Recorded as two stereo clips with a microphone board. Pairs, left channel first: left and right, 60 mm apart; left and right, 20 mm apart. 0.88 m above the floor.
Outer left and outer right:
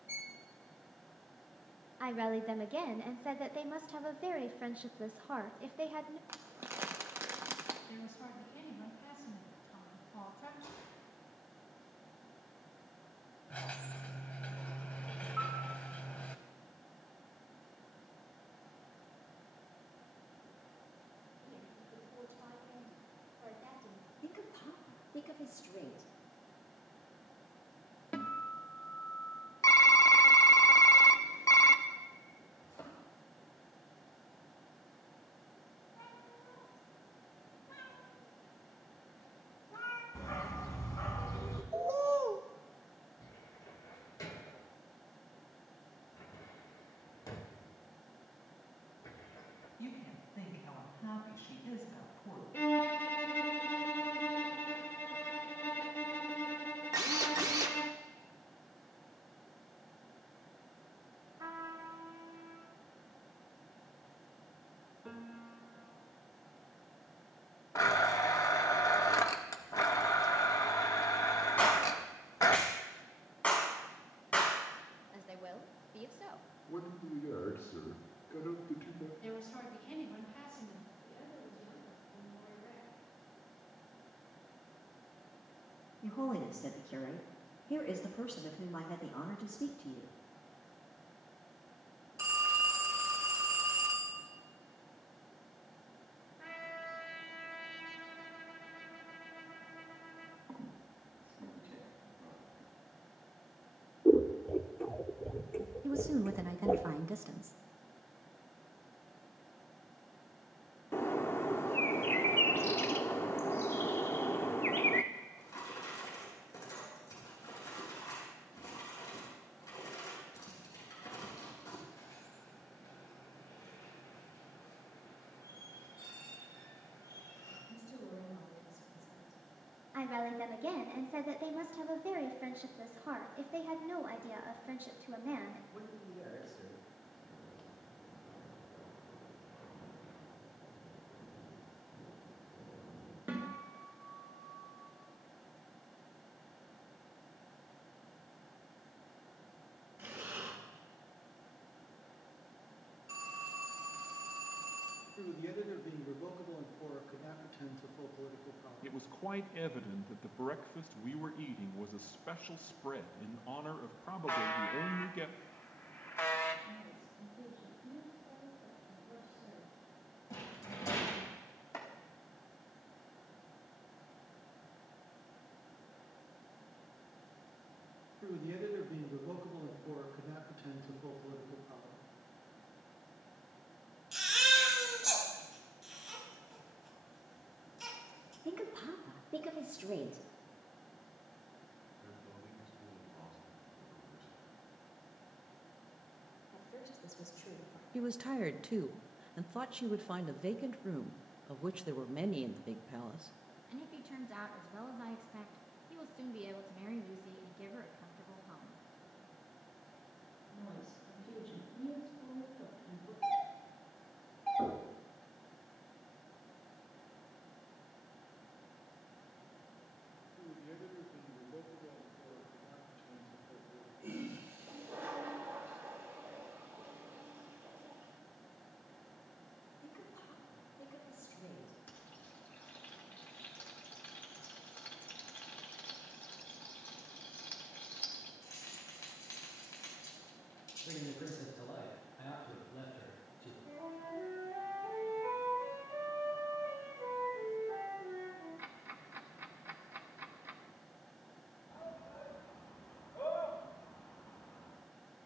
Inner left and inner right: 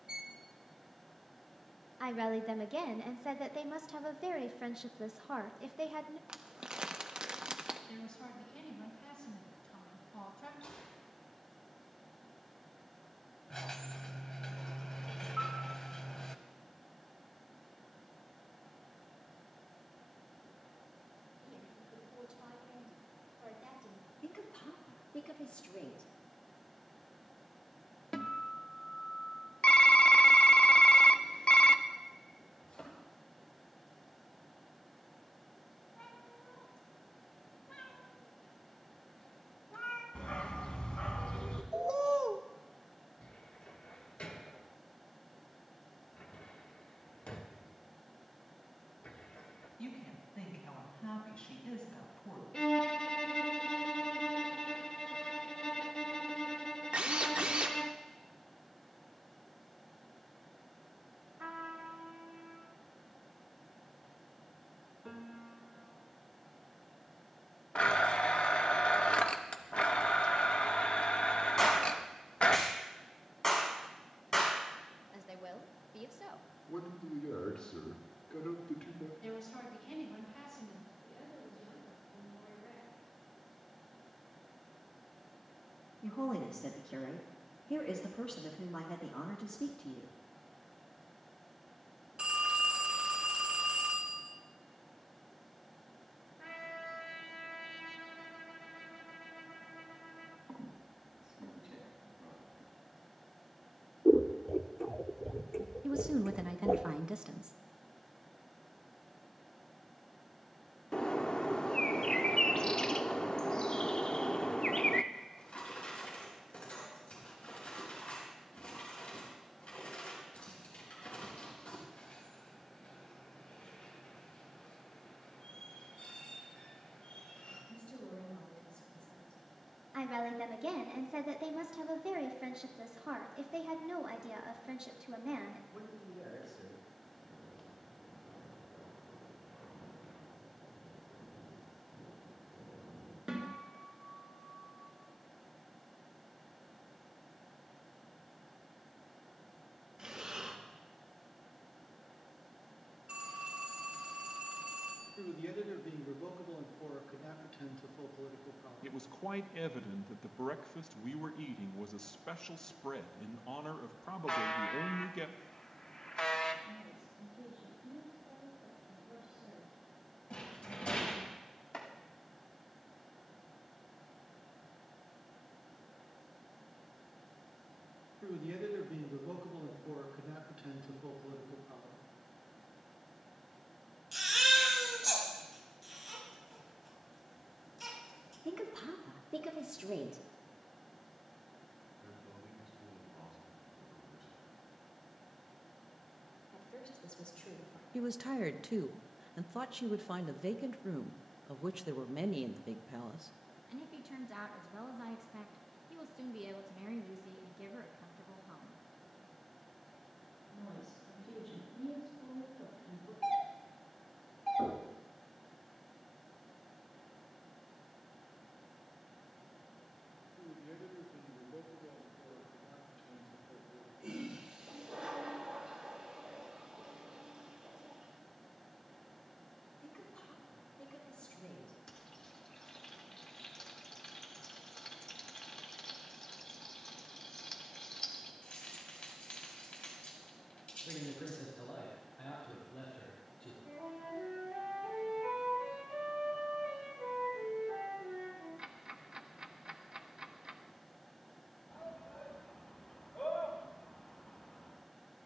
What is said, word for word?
I rallied them again and said that they must have a very friendshipless heart if they had... N there was hardly anyone passing at the time, all friendship. Think of Papa. Think of his strings. You can't think how unhappy she is now, poor little. As they will, be it so. Went into the yard, sir. Got out the two buckets. There was hardly anyone passing in. The other was younger and more erect. Your Holiness, said the curate, here is the person of whom I had the honor to speak to you. He was soon within identifying distance. I rallied them again and said that they must have a very friendshipless heart if they had no idea of friendship to a man. Went into the yard, sir. The editor, being revocable and poor, could not pretend to full political power. It was quite evident that the breakfast we were eating was a special spread in honor of probably the only guest. Nice, occasion, beautiful, but well served. True, the editor, being revocable and poor, could not pretend to full political power. Think of Papa. Think of his strings. Their clothing is full of lost orders. At first this was true. He was tired too, and thought she would find a vacant room, of which there were many in the big palace. And if he turns out as well as I expect, he will soon be able to marry Lucy and give her a comfortable home. Noise, confusion, beautiful, but bringing the princess to life. I ought to have left her to...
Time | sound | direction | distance
0.1 | a violin | 40° right (ahead or behind) | 0.8 m
2.0 | a woman speaking | 25° right (ahead or behind) | 0.6 m
6.3 | crumpling | 40° right (ahead or behind) | 0.7 m
7.9 | a woman speaking | 60° left (ahead or behind) | 4 m
10.6 | a gunshot | 75° left (ahead or behind) | 3 m
13.5 | a squeak | 25° left (ahead or behind) | 0.8 m
15.4 | a piano | 20° right (ahead or behind) | 4 m
21.4 | a woman speaking | 50° right (ahead or behind) | 4 m
24.2 | a woman speaking | 65° left (ahead or behind) | 1.6 m
28.1 | a guitar | 25° left (ahead or behind) | 0.8 m
29.6 | typing on a keyboard | 55° left (ahead or behind) | 0.5 m
32.6 | a thud | 80° left | 5.5 m
36.0 | a cat meowing | 65° left (ahead or behind) | 1.9 m
40.1 | a dog barking | 65° left (ahead or behind) | 1.5 m
41.7 | a bird | 40° right (ahead or behind) | 0.7 m
43.2 | a cupboard door | 80° left | 1.4 m
49.8 | a woman speaking | 65° left (ahead or behind) | 4.5 m
52.5 | a violin | 35° left (ahead or behind) | 0.6 m
56.9 | a drill | 80° right | 1.0 m
61.4 | a trumpet | 85° right | 7 m
65.0 | a piano | 15° right (ahead or behind) | 2 m
67.8 | a blender | 65° left (ahead or behind) | 0.8 m
71.6 | a clap | 25° left (ahead or behind) | 7.5 m
75.1 | a woman speaking | 25° right (ahead or behind) | 0.8 m
76.7 | a man speaking | 50° left (ahead or behind) | 1.9 m
79.2 | a woman speaking | 15° left (ahead or behind) | 5.5 m
81.0 | a woman speaking | 50° left (ahead or behind) | 4 m
86.0 | a woman speaking | 55° left (ahead or behind) | 1.4 m
92.2 | a phone ringing | 70° right (ahead or behind) | 3 m
96.4 | a trumpet | centre (ahead or behind) | 3 m
100.5 | a squeak | 35° right (ahead or behind) | 3.5 m
104.0 | scissors | 20° left (ahead or behind) | 0.9 m
105.8 | a woman speaking | 50° right (ahead or behind) | 0.9 m
110.9 | a bird | 40° left (ahead or behind) | 0.5 m
115.1 | a drawer | 85° left | 5.5 m
121.9 | a squeak | 90° left | 5 m
127.7 | a woman speaking | 60° left (ahead or behind) | 5.5 m
129.9 | a woman speaking | 40° right (ahead or behind) | 1.6 m
135.7 | a man speaking | 5° right (ahead or behind) | 3 m
137.1 | snoring | 10° left (ahead or behind) | 3 m
143.3 | a guitar | 40° right (ahead or behind) | 4 m
150.0 | breathing | 40° right (ahead or behind) | 1.3 m
153.1 | a phone ringing | 65° right (ahead or behind) | 3 m
155.2 | a man speaking | 55° left (ahead or behind) | 1.9 m
158.8 | a man speaking | 30° left (ahead or behind) | 0.7 m
164.3 | a buzzer | 40° left (ahead or behind) | 1.0 m
166.7 | a woman speaking | 45° right (ahead or behind) | 5 m
170.3 | a rattle | 75° left (ahead or behind) | 4.5 m
171.7 | chopping | 65° left (ahead or behind) | 1.9 m
178.2 | a man speaking | 75° right (ahead or behind) | 2 m
184.1 | a baby crying | 10° right (ahead or behind) | 5 m
188.4 | a woman speaking | 30° right (ahead or behind) | 0.9 m
192.0 | a man speaking | 15° right (ahead or behind) | 8 m
196.5 | a woman speaking | 70° left (ahead or behind) | 2.5 m
197.9 | a woman speaking | 15° right (ahead or behind) | 0.5 m
203.7 | a woman speaking | 20° right (ahead or behind) | 0.7 m
210.5 | a woman speaking | 15° left (ahead or behind) | 7 m
213.2 | a doorbell | 10° left (ahead or behind) | 1.6 m
214.6 | knocking | 30° right (ahead or behind) | 5.5 m
220.4 | a man speaking | 20° left (ahead or behind) | 3 m
224.0 | a toilet flushing | 45° right (ahead or behind) | 8.5 m
229.8 | a woman speaking | 65° left (ahead or behind) | 5 m
231.9 | frying | 35° left (ahead or behind) | 1.6 m
238.4 | keys jangling | 65° left (ahead or behind) | 3 m
240.8 | a man speaking | 65° left (ahead or behind) | 4 m
243.6 | a flute | 70° right (ahead or behind) | 8.5 m
248.6 | ticking | 40° right (ahead or behind) | 0.8 m
251.7 | a shout | 50° left (ahead or behind) | 5 m